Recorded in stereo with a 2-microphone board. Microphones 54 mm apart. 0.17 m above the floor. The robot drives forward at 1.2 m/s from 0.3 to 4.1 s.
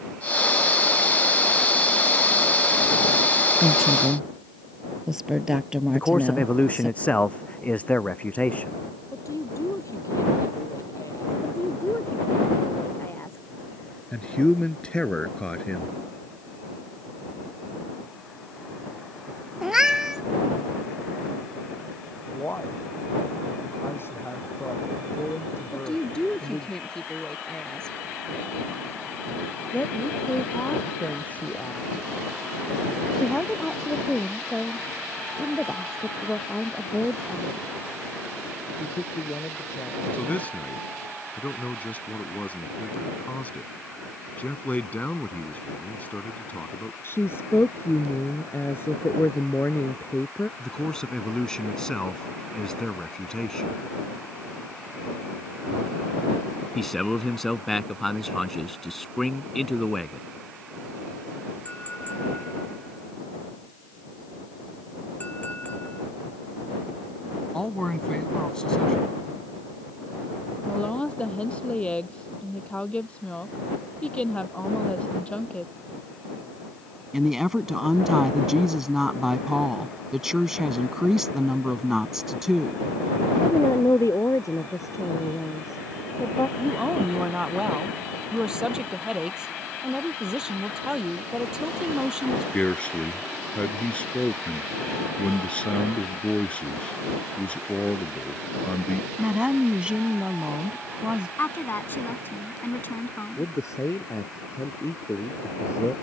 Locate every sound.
3.6 s a woman speaking: 10° right (ahead or behind)
5.9 s a man speaking: 25° left (ahead or behind)
9.1 s a woman speaking: 75° left (ahead or behind)
11.4 s a woman speaking: 45° left (ahead or behind)
14.1 s a man speaking: 20° left (ahead or behind)
19.6 s a cat meowing: 10° right (ahead or behind)
22.3 s a man speaking: 45° left (ahead or behind)
25.7 s a woman speaking: 15° left (ahead or behind)
29.7 s a woman speaking: 30° left (ahead or behind)
33.1 s a woman speaking: 10° left (ahead or behind)
38.8 s a man speaking: 60° left (ahead or behind)
40.1 s a man speaking: 30° left (ahead or behind)
47.0 s a woman speaking: 45° left (ahead or behind)
50.6 s a man speaking: 10° left (ahead or behind)
56.8 s a man speaking: 5° left (ahead or behind)
61.6 s a clink: 30° left (ahead or behind)
67.5 s a man speaking: 15° left (ahead or behind)
70.7 s a woman speaking: 20° left (ahead or behind)
77.1 s a woman speaking: 10° right (ahead or behind)
83.4 s a woman speaking: 70° left (ahead or behind)
86.6 s a woman speaking: 15° right (ahead or behind)
92.5 s a man speaking: 25° left (ahead or behind)
99.2 s a woman speaking: 20° right (ahead or behind)
101.4 s a woman speaking: 40° left (ahead or behind)
103.4 s a man speaking: 65° left (ahead or behind)